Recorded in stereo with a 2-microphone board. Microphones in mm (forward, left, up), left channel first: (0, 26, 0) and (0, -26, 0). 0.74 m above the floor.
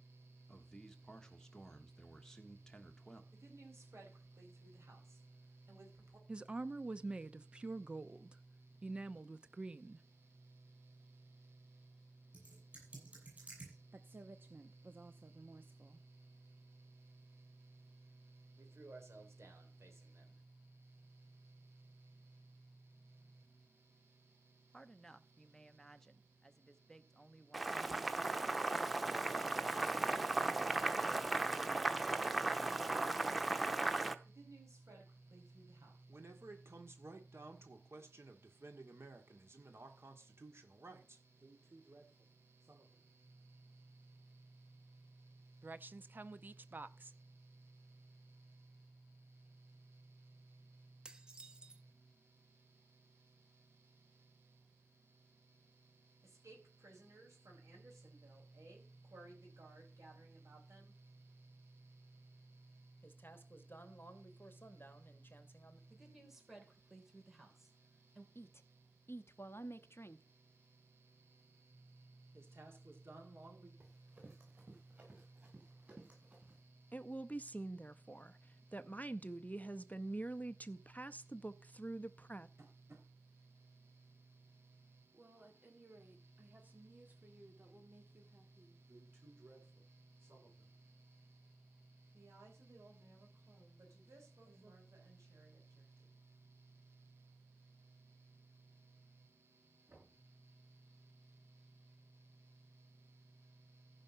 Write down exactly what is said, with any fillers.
Of these partial storms, there were soon ten or twelve. The good news spread quickly through the house, and with his armor was made of pure gold, enameled with green. But Sir Richmond was also remorseful. We threw ourselves down, facing them. Hard enough, you may imagine, as it is baked only once. The news spread quickly through the house. Whenever it comes right down to a question of defending Americanism and our constitutional rights. Being too dreadful, some of them. Directions come with each box. Escaped prisoners from Andersonville, eh? Queried the guard, gathering about them. His task was done long before sundown and chancing on the... The good news spread quickly through the house. Oh, eat. Eat while I make drink. His task was done long before... It will be seen, therefore, that my duty has been merely to pass the book through the press. Well, at any rate, I have some news for you that will make you happy. They're too dreadful, some of them. The eyes of the old man were closed, but to this both Martha and Sherry objected.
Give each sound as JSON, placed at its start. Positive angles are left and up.
{"t": 0.5, "sound": "a man speaking", "side_deg": 10, "distance_m": 1.7}
{"t": 3.3, "sound": "a woman speaking", "side_deg": -60, "distance_m": 4.0}
{"t": 6.3, "sound": "a woman speaking", "side_deg": -20, "distance_m": 0.5}
{"t": 12.3, "sound": "typing on a keyboard", "side_deg": -25, "distance_m": 6.5}
{"t": 13.9, "sound": "a woman speaking", "side_deg": -45, "distance_m": 0.7}
{"t": 18.6, "sound": "a man speaking", "side_deg": -60, "distance_m": 3.0}
{"t": 24.7, "sound": "a woman speaking", "side_deg": 10, "distance_m": 0.7}
{"t": 27.5, "sound": "boiling", "side_deg": 0, "distance_m": 0.7}
{"t": 34.2, "sound": "a woman speaking", "side_deg": -80, "distance_m": 4.0}
{"t": 36.1, "sound": "a man speaking", "side_deg": -55, "distance_m": 1.8}
{"t": 41.4, "sound": "a man speaking", "side_deg": -65, "distance_m": 1.8}
{"t": 45.6, "sound": "a woman speaking", "side_deg": -40, "distance_m": 0.6}
{"t": 51.0, "sound": "dishes clattering", "side_deg": -15, "distance_m": 0.9}
{"t": 56.2, "sound": "a woman speaking", "side_deg": -70, "distance_m": 4.0}
{"t": 63.0, "sound": "a man speaking", "side_deg": 40, "distance_m": 1.4}
{"t": 65.9, "sound": "a woman speaking", "side_deg": -5, "distance_m": 3.5}
{"t": 68.3, "sound": "a woman speaking", "side_deg": 55, "distance_m": 0.7}
{"t": 72.3, "sound": "a man speaking", "side_deg": -55, "distance_m": 2.0}
{"t": 73.8, "sound": "running footsteps", "side_deg": -40, "distance_m": 4.5}
{"t": 76.9, "sound": "a woman speaking", "side_deg": 30, "distance_m": 0.6}
{"t": 82.6, "sound": "tapping", "side_deg": -65, "distance_m": 4.5}
{"t": 85.1, "sound": "a woman speaking", "side_deg": -35, "distance_m": 2.0}
{"t": 88.9, "sound": "a man speaking", "side_deg": -45, "distance_m": 8.0}
{"t": 92.1, "sound": "a woman speaking", "side_deg": -70, "distance_m": 3.5}
{"t": 93.8, "sound": "a woman speaking", "side_deg": -70, "distance_m": 4.5}
{"t": 99.9, "sound": "knocking", "side_deg": -60, "distance_m": 8.0}